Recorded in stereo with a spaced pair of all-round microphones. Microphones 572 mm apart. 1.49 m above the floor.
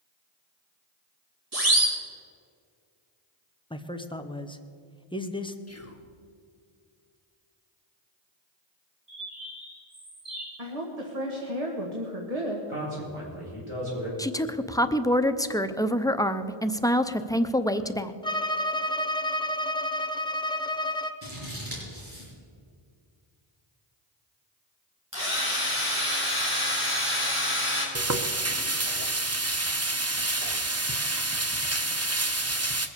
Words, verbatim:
My first thought was, is this... I hope the fresh hair will do her good. Consequently, he does what it... She took her poppy-bordered skirt over her arm and smiled her thankful way to bed.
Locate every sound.
1.5 s a siren: 75° right (ahead or behind), 2 m
3.7 s a man speaking: 10° left (ahead or behind), 0.9 m
5.7 s whispering: 25° left (ahead or behind), 1.5 m
9.1 s a bird: 55° right (ahead or behind), 3 m
10.6 s a woman speaking: 85° right, 1.7 m
12.7 s a man speaking: 55° right (ahead or behind), 6.5 m
14.2 s a woman speaking: 5° left (ahead or behind), 0.6 m
18.2 s a violin: 10° left (ahead or behind), 0.6 m
21.2 s scissors: 40° right (ahead or behind), 5.5 m
25.1 s a drill: 60° right (ahead or behind), 4 m
27.9 s frying: 25° right (ahead or behind), 0.9 m